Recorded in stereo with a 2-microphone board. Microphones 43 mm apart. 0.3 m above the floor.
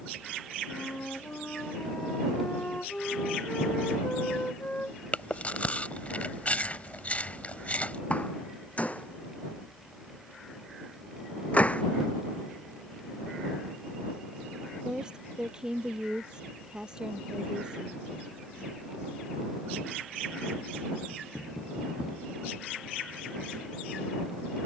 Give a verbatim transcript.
First, there came the youths, Castor and Phoebus.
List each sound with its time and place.
0.7 s a flute: 40° left (ahead or behind)
5.1 s chewing: 35° left (ahead or behind)
8.1 s a door slam: 35° left (ahead or behind)
14.8 s a woman speaking: 20° right (ahead or behind)
21.1 s knocking: 15° right (ahead or behind)